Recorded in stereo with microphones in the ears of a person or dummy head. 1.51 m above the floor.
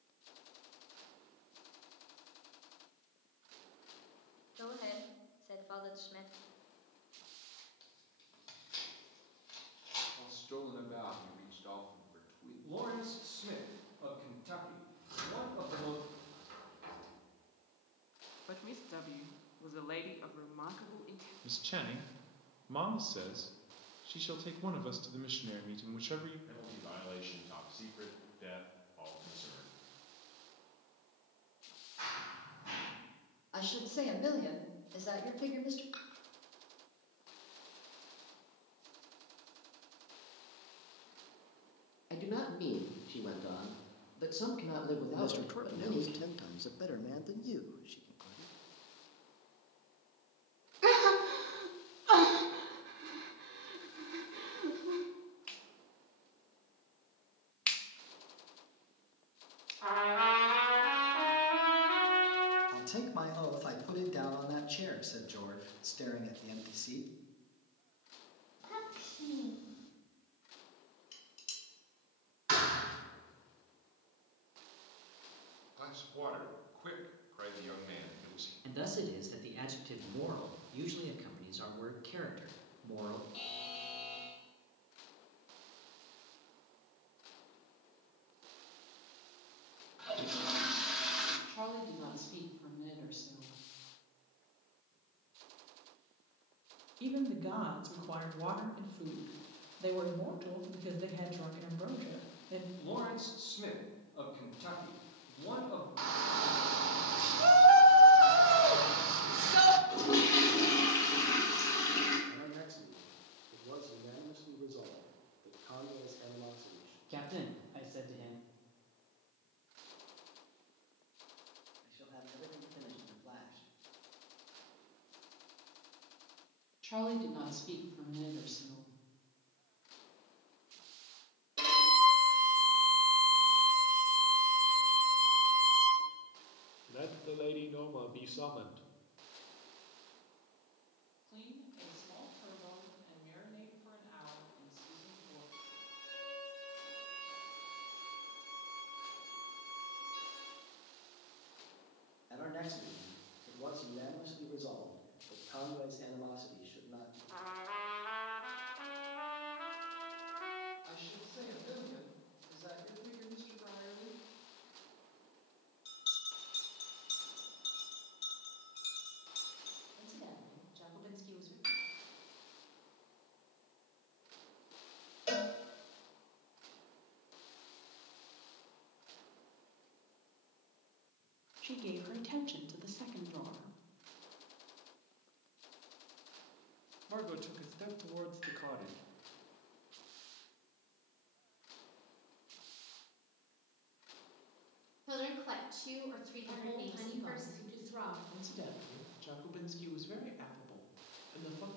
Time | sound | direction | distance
4.6 | a woman speaking | 65° left (ahead or behind) | 1.0 m
7.6 | tearing paper | 20° left (ahead or behind) | 2 m
10.2 | a man speaking | 10° left (ahead or behind) | 2 m
12.6 | a man speaking | 60° right (ahead or behind) | 1.6 m
14.9 | a cupboard door | 50° right (ahead or behind) | 1.4 m
18.5 | a woman speaking | 60° left (ahead or behind) | 0.5 m
21.4 | a man speaking | 30° right (ahead or behind) | 0.5 m
26.5 | a man speaking | 5° left (ahead or behind) | 1.0 m
32.0 | running footsteps | 45° right (ahead or behind) | 3 m
33.5 | a woman speaking | 40° left (ahead or behind) | 1.0 m
35.9 | dishes clattering | 20° left (ahead or behind) | 0.9 m
42.1 | a man speaking | 50° left (ahead or behind) | 0.7 m
45.1 | a man speaking | 75° left (ahead or behind) | 0.5 m
50.8 | a gasp | 55° right (ahead or behind) | 0.6 m
55.5 | a clap | 5° left (ahead or behind) | 0.5 m
59.8 | a trumpet | 20° right (ahead or behind) | 3 m
62.7 | a man speaking | 85° left | 1.1 m
68.6 | a child speaking | 50° left (ahead or behind) | 1.7 m
71.1 | dishes clattering | 35° left (ahead or behind) | 1.6 m
72.5 | a thud | 50° right (ahead or behind) | 3 m
75.8 | a man speaking | 65° right (ahead or behind) | 1.4 m
78.6 | a man speaking | 70° right (ahead or behind) | 0.9 m
83.3 | a buzzer | 35° left (ahead or behind) | 0.7 m
90.0 | a toilet flushing | 5° right (ahead or behind) | 0.8 m
91.5 | a woman speaking | 10° left (ahead or behind) | 2.5 m
97.0 | a woman speaking | 30° right (ahead or behind) | 1.2 m
102.8 | a man speaking | 30° left (ahead or behind) | 1.5 m
106.0 | a shout | 70° right (ahead or behind) | 0.9 m
109.9 | a toilet flushing | 15° left (ahead or behind) | 1.2 m
112.3 | a man speaking | 55° right (ahead or behind) | 0.5 m
117.1 | a man speaking | 35° right (ahead or behind) | 0.8 m
121.8 | a man speaking | 20° right (ahead or behind) | 1.6 m
126.8 | a woman speaking | centre (ahead or behind) | 2.5 m
131.6 | a violin | 25° right (ahead or behind) | 2 m
136.9 | a man speaking | 40° left (ahead or behind) | 0.8 m
141.3 | a woman speaking | 15° left (ahead or behind) | 2.5 m
145.5 | a violin | 15° left (ahead or behind) | 1.7 m
152.3 | a man speaking | 10° left (ahead or behind) | 2 m
157.3 | a trumpet | centre (ahead or behind) | 0.7 m
160.8 | a woman speaking | 20° right (ahead or behind) | 3 m
165.8 | a bell | 35° left (ahead or behind) | 3 m
170.0 | a woman speaking | 30° right (ahead or behind) | 1.9 m
171.6 | a piano | 20° right (ahead or behind) | 1.3 m
175.3 | a cowbell | 30° left (ahead or behind) | 2 m
181.6 | a woman speaking | 50° right (ahead or behind) | 0.9 m
187.1 | a man speaking | 50° right (ahead or behind) | 0.6 m
188.4 | tapping | 5° right (ahead or behind) | 2.5 m
195.1 | a woman speaking | 25° right (ahead or behind) | 2 m
196.5 | a woman speaking | 50° right (ahead or behind) | 2 m
198.3 | a woman speaking | 40° left (ahead or behind) | 1.4 m